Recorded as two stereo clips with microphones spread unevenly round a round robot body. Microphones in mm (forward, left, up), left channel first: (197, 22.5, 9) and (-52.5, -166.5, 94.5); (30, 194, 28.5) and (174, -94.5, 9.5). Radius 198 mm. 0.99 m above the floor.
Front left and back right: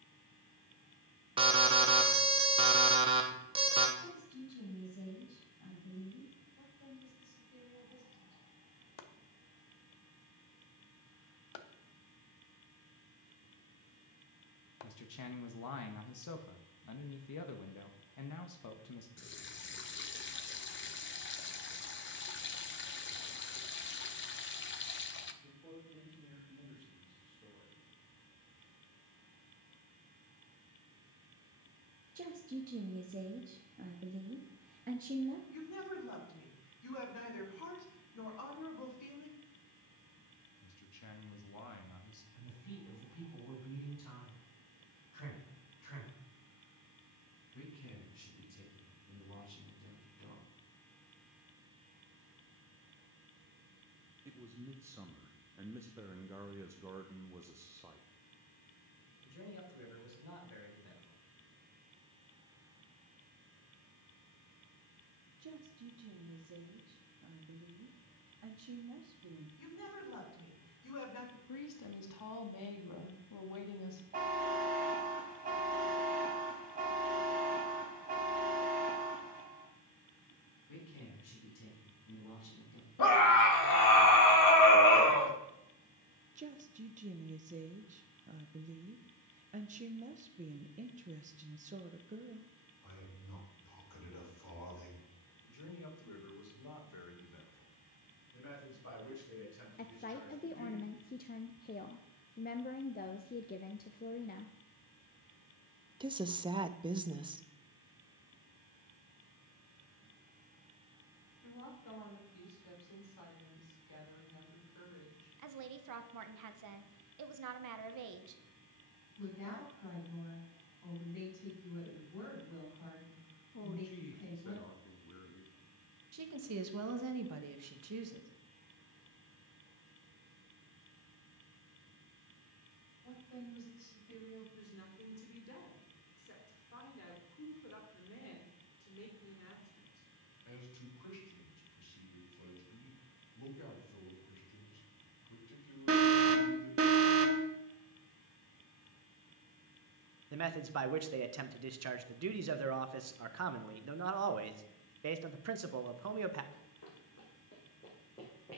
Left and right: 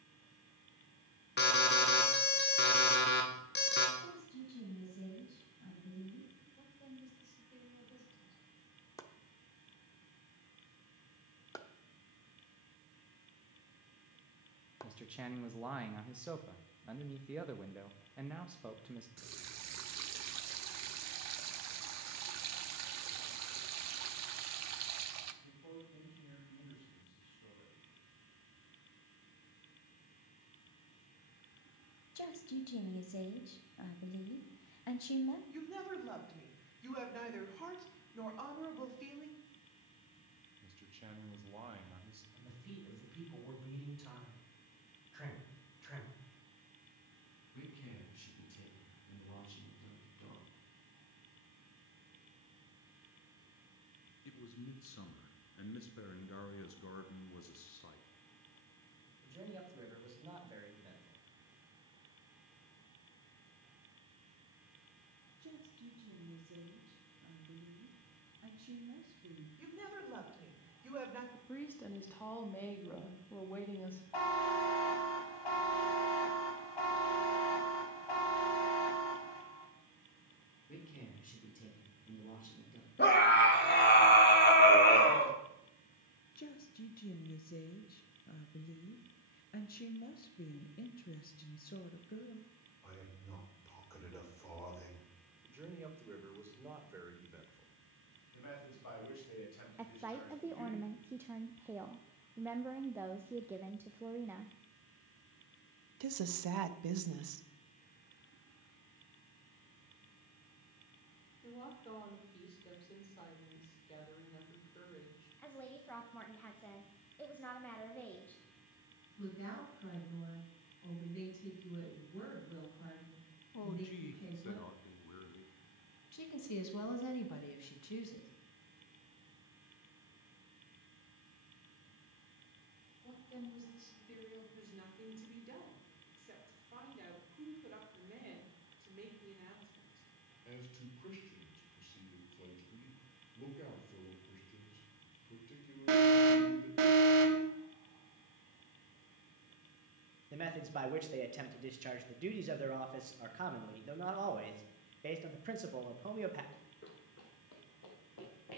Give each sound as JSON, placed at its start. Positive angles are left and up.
{"t": 1.4, "sound": "an alarm", "azimuth_deg": 130, "distance_m": 1.3}
{"t": 4.0, "sound": "a woman speaking", "azimuth_deg": 80, "distance_m": 7.5}
{"t": 6.6, "sound": "a woman speaking", "azimuth_deg": 55, "distance_m": 6.0}
{"t": 9.0, "sound": "chopping", "azimuth_deg": 40, "distance_m": 0.9}
{"t": 14.8, "sound": "a man speaking", "azimuth_deg": 20, "distance_m": 1.0}
{"t": 19.2, "sound": "a running tap", "azimuth_deg": -20, "distance_m": 1.0}
{"t": 25.4, "sound": "a man speaking", "azimuth_deg": 135, "distance_m": 3.5}
{"t": 32.1, "sound": "a woman speaking", "azimuth_deg": 145, "distance_m": 1.1}
{"t": 35.5, "sound": "a woman speaking", "azimuth_deg": 25, "distance_m": 3.0}
{"t": 40.6, "sound": "a man speaking", "azimuth_deg": 10, "distance_m": 1.3}
{"t": 42.3, "sound": "a man speaking", "azimuth_deg": 25, "distance_m": 5.5}
{"t": 47.5, "sound": "a man speaking", "azimuth_deg": 90, "distance_m": 5.0}
{"t": 54.2, "sound": "a man speaking", "azimuth_deg": 120, "distance_m": 0.7}
{"t": 59.2, "sound": "a man speaking", "azimuth_deg": 15, "distance_m": 4.5}
{"t": 65.4, "sound": "a woman speaking", "azimuth_deg": -115, "distance_m": 1.6}
{"t": 69.6, "sound": "a woman speaking", "azimuth_deg": 20, "distance_m": 3.5}
{"t": 71.3, "sound": "a woman speaking", "azimuth_deg": 30, "distance_m": 1.5}
{"t": 74.1, "sound": "a buzzer", "azimuth_deg": 145, "distance_m": 1.4}
{"t": 80.7, "sound": "a man speaking", "azimuth_deg": 50, "distance_m": 4.0}
{"t": 83.0, "sound": "a scream", "azimuth_deg": 55, "distance_m": 3.0}
{"t": 86.3, "sound": "a woman speaking", "azimuth_deg": 145, "distance_m": 0.8}
{"t": 92.8, "sound": "a man speaking", "azimuth_deg": 35, "distance_m": 4.5}
{"t": 95.4, "sound": "a man speaking", "azimuth_deg": 20, "distance_m": 3.0}
{"t": 98.3, "sound": "a man speaking", "azimuth_deg": 95, "distance_m": 4.0}
{"t": 99.8, "sound": "a woman speaking", "azimuth_deg": 15, "distance_m": 0.8}
{"t": 106.0, "sound": "a woman speaking", "azimuth_deg": -65, "distance_m": 1.0}
{"t": 111.4, "sound": "a woman speaking", "azimuth_deg": 40, "distance_m": 4.0}
{"t": 115.4, "sound": "a woman speaking", "azimuth_deg": -155, "distance_m": 1.0}
{"t": 119.2, "sound": "a woman speaking", "azimuth_deg": 70, "distance_m": 7.0}
{"t": 123.5, "sound": "a man speaking", "azimuth_deg": 85, "distance_m": 0.8}
{"t": 126.1, "sound": "a woman speaking", "azimuth_deg": 165, "distance_m": 0.9}
{"t": 133.0, "sound": "a woman speaking", "azimuth_deg": 55, "distance_m": 5.0}
{"t": 134.5, "sound": "a woman speaking", "azimuth_deg": 0, "distance_m": 3.0}
{"t": 140.4, "sound": "a man speaking", "azimuth_deg": 55, "distance_m": 4.0}
{"t": 145.9, "sound": "an alarm", "azimuth_deg": -90, "distance_m": 1.6}
{"t": 150.3, "sound": "a man speaking", "azimuth_deg": -110, "distance_m": 1.0}
{"t": 156.5, "sound": "running footsteps", "azimuth_deg": 55, "distance_m": 1.4}